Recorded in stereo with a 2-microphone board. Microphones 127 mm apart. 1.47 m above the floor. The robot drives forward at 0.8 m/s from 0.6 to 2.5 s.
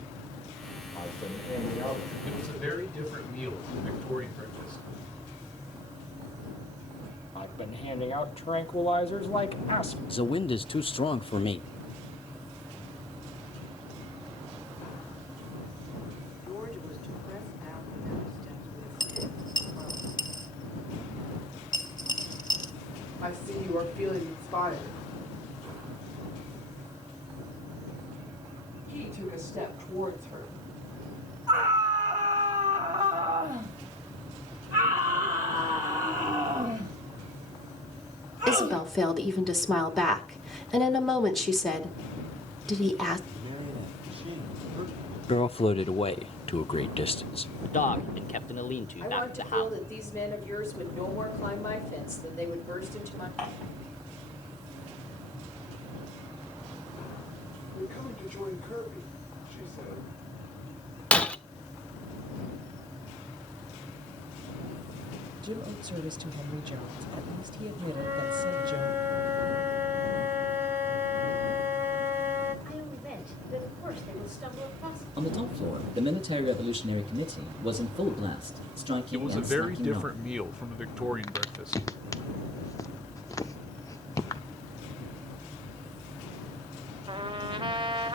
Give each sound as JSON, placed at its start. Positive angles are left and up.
{"t": 0.9, "sound": "a man speaking", "side_deg": 30, "distance_m": 3.0}
{"t": 2.3, "sound": "a man speaking", "side_deg": 5, "distance_m": 8.5}
{"t": 7.3, "sound": "a man speaking", "side_deg": 50, "distance_m": 1.8}
{"t": 10.1, "sound": "a man speaking", "side_deg": 45, "distance_m": 0.7}
{"t": 16.4, "sound": "a woman speaking", "side_deg": -5, "distance_m": 10.0}
{"t": 19.0, "sound": "a dropped coin", "side_deg": 35, "distance_m": 1.5}
{"t": 23.2, "sound": "a woman speaking", "side_deg": 15, "distance_m": 5.5}
{"t": 28.9, "sound": "a woman speaking", "side_deg": -20, "distance_m": 8.0}
{"t": 31.5, "sound": "a scream", "side_deg": -30, "distance_m": 1.3}
{"t": 38.5, "sound": "a woman speaking", "side_deg": 0, "distance_m": 2.5}
{"t": 43.3, "sound": "a man speaking", "side_deg": -45, "distance_m": 4.0}
{"t": 45.3, "sound": "a man speaking", "side_deg": 50, "distance_m": 0.7}
{"t": 47.6, "sound": "a man speaking", "side_deg": 75, "distance_m": 0.8}
{"t": 49.0, "sound": "a woman speaking", "side_deg": 20, "distance_m": 5.5}
{"t": 53.4, "sound": "dishes clattering", "side_deg": 10, "distance_m": 7.0}
{"t": 57.7, "sound": "a man speaking", "side_deg": 10, "distance_m": 8.0}
{"t": 61.1, "sound": "breaking glass", "side_deg": 10, "distance_m": 0.9}
{"t": 65.4, "sound": "a woman speaking", "side_deg": -35, "distance_m": 1.0}
{"t": 67.9, "sound": "a flute", "side_deg": -15, "distance_m": 2.5}
{"t": 72.7, "sound": "a woman speaking", "side_deg": -5, "distance_m": 7.0}
{"t": 75.2, "sound": "a man speaking", "side_deg": -40, "distance_m": 3.0}
{"t": 79.1, "sound": "a man speaking", "side_deg": -5, "distance_m": 0.7}
{"t": 81.2, "sound": "a crack", "side_deg": 25, "distance_m": 0.7}
{"t": 87.1, "sound": "a trumpet", "side_deg": -40, "distance_m": 0.5}